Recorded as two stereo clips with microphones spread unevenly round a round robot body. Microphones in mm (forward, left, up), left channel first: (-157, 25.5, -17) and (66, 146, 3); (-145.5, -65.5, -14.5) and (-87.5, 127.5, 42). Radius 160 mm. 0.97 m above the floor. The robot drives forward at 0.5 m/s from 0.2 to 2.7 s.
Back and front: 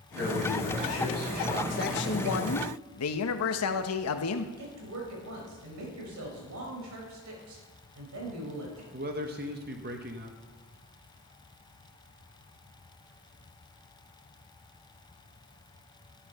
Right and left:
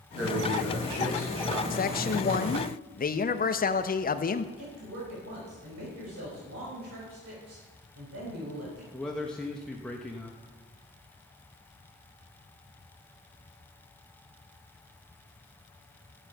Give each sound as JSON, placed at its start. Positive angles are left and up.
{"t": 0.1, "sound": "a man speaking", "azimuth_deg": 75, "distance_m": 7.0}
{"t": 1.7, "sound": "a man speaking", "azimuth_deg": -100, "distance_m": 0.8}
{"t": 4.6, "sound": "a woman speaking", "azimuth_deg": 40, "distance_m": 4.5}
{"t": 8.9, "sound": "a man speaking", "azimuth_deg": -30, "distance_m": 1.0}